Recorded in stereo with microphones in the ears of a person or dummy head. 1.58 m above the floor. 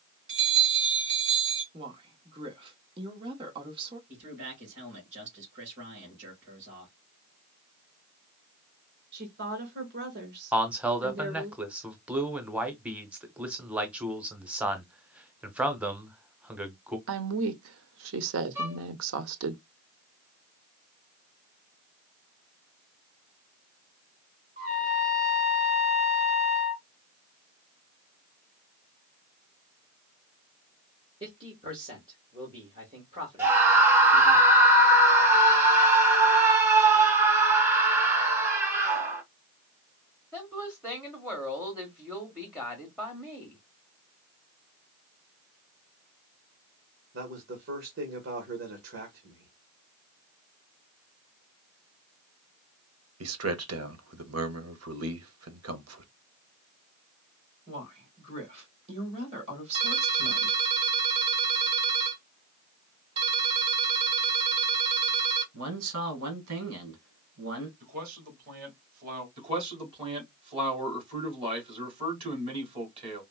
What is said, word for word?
Why, Griff, you're rather out of sorts. He threw back his helmet just as Chris Ryan jerked hers off. She thought of her brothers. Hans held up a necklace of blue and white beads that glistened like jewels in the sun. In front of them hung a gold... I'm weak, she said, and then exhausted. Fifty percent will be, I think, profitable. Simplest thing in the world if you'll be guided by me. That was the first thing about her that attracted me. He stretched out with a murmur of relief and comfort. Why, Griff, you're rather out of sorts tonight. One saw one thing and one... The quest of the plant, flower, the quest of the plant, flower, or fruit of life is referred to in many folk tales.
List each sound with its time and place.
0.3 s a bell: 25° right (ahead or behind), 2.5 m
1.7 s a woman speaking: 20° right (ahead or behind), 0.9 m
4.1 s a man speaking: 25° right (ahead or behind), 3 m
9.1 s a woman speaking: 50° right (ahead or behind), 1.3 m
10.5 s a man speaking: 15° right (ahead or behind), 0.8 m
17.1 s a woman speaking: 85° right, 0.7 m
18.6 s a violin: 5° right (ahead or behind), 1.0 m
24.6 s a trumpet: 40° right (ahead or behind), 2.5 m
31.2 s a man speaking: 20° right (ahead or behind), 1.4 m
33.4 s a scream: 10° right (ahead or behind), 1.7 m
40.3 s a woman speaking: 10° right (ahead or behind), 0.7 m
47.1 s a man speaking: 55° right (ahead or behind), 1.2 m
53.2 s a man speaking: 70° right (ahead or behind), 0.9 m
57.7 s a woman speaking: 25° right (ahead or behind), 3 m
59.7 s a ringtone: 25° right (ahead or behind), 3 m
65.5 s a man speaking: 65° right (ahead or behind), 1.4 m
67.8 s a man speaking: 40° right (ahead or behind), 2 m
69.4 s a man speaking: 20° right (ahead or behind), 2 m